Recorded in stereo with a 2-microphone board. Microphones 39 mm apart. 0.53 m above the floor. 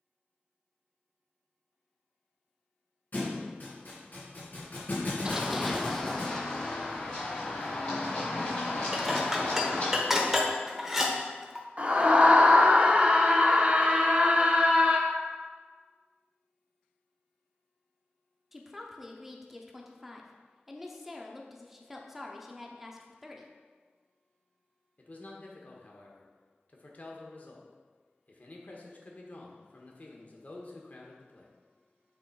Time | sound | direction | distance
3.1 | a thud | 55° left (ahead or behind) | 3 m
5.2 | running footsteps | 20° right (ahead or behind) | 0.6 m
8.9 | dishes clattering | 10° right (ahead or behind) | 0.9 m
11.8 | a scream | 35° right (ahead or behind) | 0.8 m
18.5 | a woman speaking | 5° right (ahead or behind) | 0.7 m
25.0 | a man speaking | 45° left (ahead or behind) | 1.1 m